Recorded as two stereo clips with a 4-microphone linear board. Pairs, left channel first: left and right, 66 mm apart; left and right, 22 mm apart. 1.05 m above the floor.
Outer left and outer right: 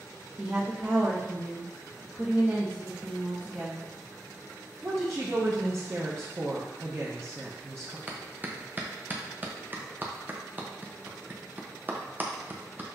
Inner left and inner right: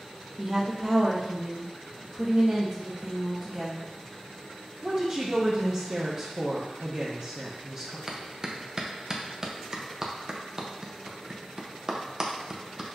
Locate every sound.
0.4 s a woman speaking: 20° right (ahead or behind), 1.0 m
4.8 s a woman speaking: 35° right (ahead or behind), 0.7 m
8.1 s a clap: 30° right (ahead or behind), 0.6 m